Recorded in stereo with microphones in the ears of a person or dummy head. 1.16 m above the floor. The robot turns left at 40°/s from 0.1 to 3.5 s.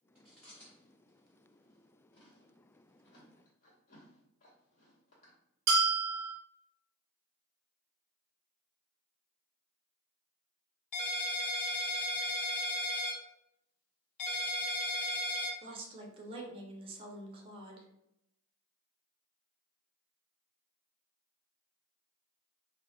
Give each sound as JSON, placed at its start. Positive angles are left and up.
{"t": 0.1, "sound": "chewing", "side_deg": -5, "distance_m": 1.2}
{"t": 5.7, "sound": "a bell", "side_deg": -65, "distance_m": 0.6}
{"t": 10.9, "sound": "a ringtone", "side_deg": 50, "distance_m": 0.7}
{"t": 15.6, "sound": "a woman speaking", "side_deg": -30, "distance_m": 0.5}